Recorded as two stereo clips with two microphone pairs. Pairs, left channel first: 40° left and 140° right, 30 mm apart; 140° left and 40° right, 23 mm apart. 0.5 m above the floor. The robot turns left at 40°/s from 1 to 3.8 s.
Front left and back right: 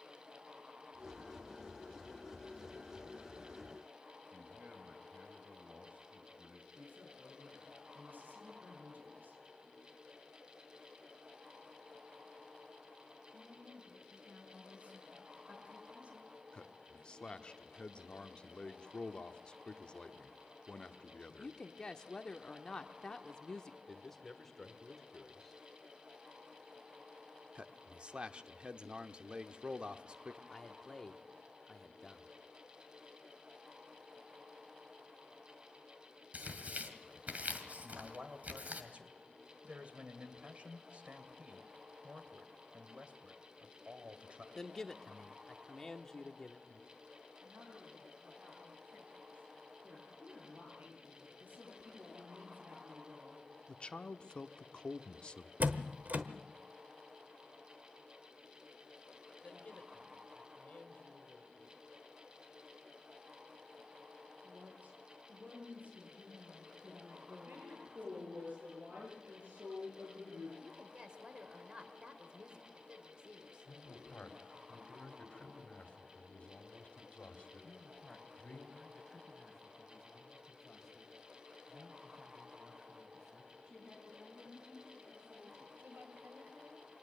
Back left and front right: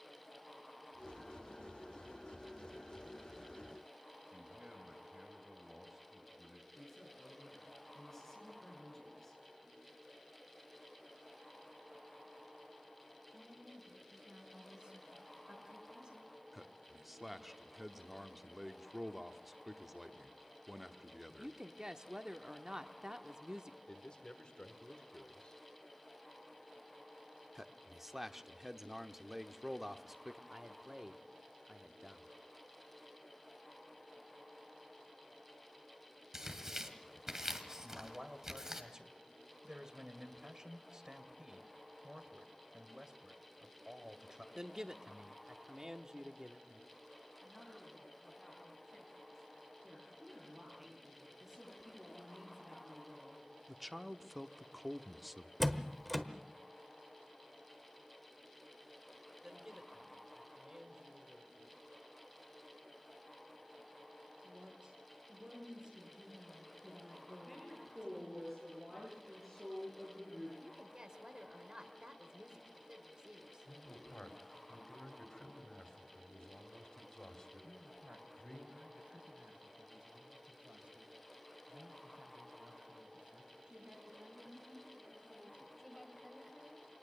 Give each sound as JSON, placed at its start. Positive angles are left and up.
{"t": 4.3, "sound": "a man speaking", "azimuth_deg": -100, "distance_m": 3.0}
{"t": 6.8, "sound": "a man speaking", "azimuth_deg": -150, "distance_m": 8.5}
{"t": 13.3, "sound": "a woman speaking", "azimuth_deg": -90, "distance_m": 5.0}
{"t": 16.5, "sound": "a man speaking", "azimuth_deg": 35, "distance_m": 1.2}
{"t": 21.4, "sound": "a woman speaking", "azimuth_deg": -15, "distance_m": 0.9}
{"t": 23.9, "sound": "a man speaking", "azimuth_deg": 120, "distance_m": 1.3}
{"t": 27.6, "sound": "a man speaking", "azimuth_deg": -110, "distance_m": 0.8}
{"t": 30.5, "sound": "a man speaking", "azimuth_deg": -20, "distance_m": 1.2}
{"t": 36.3, "sound": "tearing paper", "azimuth_deg": -105, "distance_m": 2.0}
{"t": 37.8, "sound": "a man speaking", "azimuth_deg": -95, "distance_m": 2.5}
{"t": 44.5, "sound": "a man speaking", "azimuth_deg": -20, "distance_m": 1.1}
{"t": 47.4, "sound": "a woman speaking", "azimuth_deg": -145, "distance_m": 4.0}
{"t": 49.8, "sound": "a woman speaking", "azimuth_deg": -120, "distance_m": 9.0}
{"t": 53.7, "sound": "a man speaking", "azimuth_deg": 40, "distance_m": 0.8}
{"t": 55.6, "sound": "a door slam", "azimuth_deg": -130, "distance_m": 1.2}
{"t": 59.4, "sound": "a man speaking", "azimuth_deg": 20, "distance_m": 2.0}
{"t": 64.4, "sound": "a woman speaking", "azimuth_deg": -100, "distance_m": 9.0}
{"t": 67.5, "sound": "a woman speaking", "azimuth_deg": -135, "distance_m": 7.5}
{"t": 70.6, "sound": "a woman speaking", "azimuth_deg": -85, "distance_m": 2.5}
{"t": 73.7, "sound": "a man speaking", "azimuth_deg": 85, "distance_m": 2.5}
{"t": 77.6, "sound": "a man speaking", "azimuth_deg": -40, "distance_m": 3.0}
{"t": 83.7, "sound": "a woman speaking", "azimuth_deg": -60, "distance_m": 5.0}
{"t": 85.8, "sound": "a woman speaking", "azimuth_deg": -135, "distance_m": 2.5}